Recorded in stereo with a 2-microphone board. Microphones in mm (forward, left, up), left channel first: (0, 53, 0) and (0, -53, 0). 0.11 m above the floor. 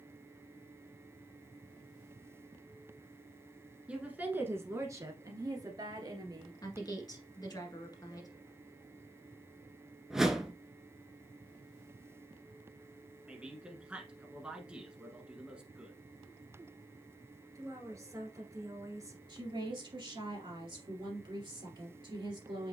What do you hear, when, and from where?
3.9 s a woman speaking: 10° right (ahead or behind), 1.1 m; by 6.5 s 40° right (ahead or behind), 1.7 m
6.6 s a woman speaking: 35° left (ahead or behind), 1.4 m
10.1 s a whoosh: 5° right (ahead or behind), 0.8 m
13.3 s a man speaking: 10° right (ahead or behind), 1.1 m
17.6 s a woman speaking: 30° right (ahead or behind), 1.6 m
19.3 s a woman speaking: 50° right (ahead or behind), 2.5 m